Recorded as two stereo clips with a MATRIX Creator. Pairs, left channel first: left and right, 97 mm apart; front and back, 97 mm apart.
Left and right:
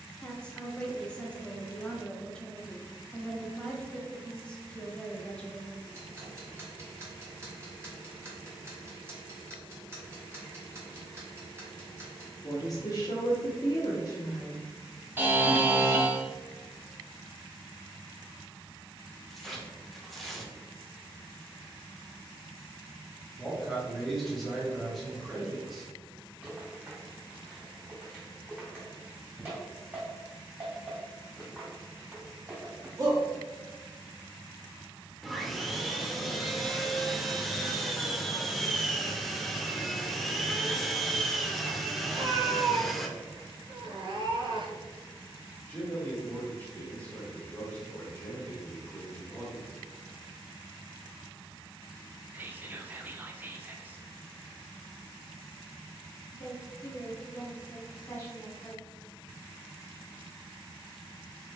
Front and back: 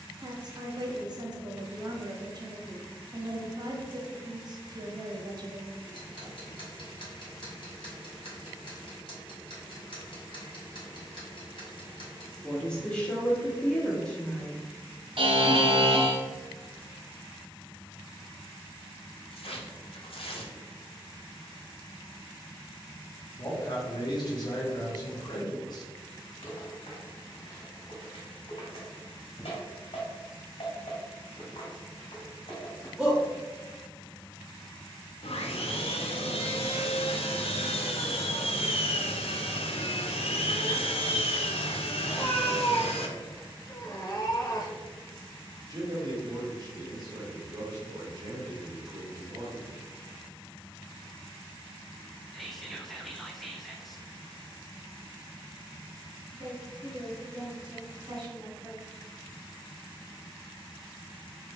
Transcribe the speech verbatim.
That's completely sensible beyond our eternity. And then the tide could reduce to a very legible ripple. What is the show at the theater tonight? Walcott raised his eyebrows incredulous. Look! Jim Elliott Mortgage did inside the drugstore, jamming into the curtains wantonly. Please use heavy lighting effects. This theater is beginning to take professional approaches.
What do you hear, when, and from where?
0.2 s a woman speaking: 165° left, 0.8 m
5.8 s ticking: 25° right, 2.0 m
12.4 s a woman speaking: 75° left, 1.3 m
15.2 s a buzzer: 160° right, 0.8 m
19.3 s tearing paper: 5° left, 0.8 m
23.4 s a man speaking: straight ahead, 1.0 m
26.4 s a rattle: 15° right, 1.9 m
33.0 s a shout: 110° right, 0.8 m
35.2 s sawing: straight ahead, 0.6 m
42.1 s a cat meowing: 50° right, 0.8 m
45.7 s a man speaking: 155° left, 1.2 m
52.3 s whispering: 85° right, 0.6 m
56.3 s a woman speaking: 155° left, 1.4 m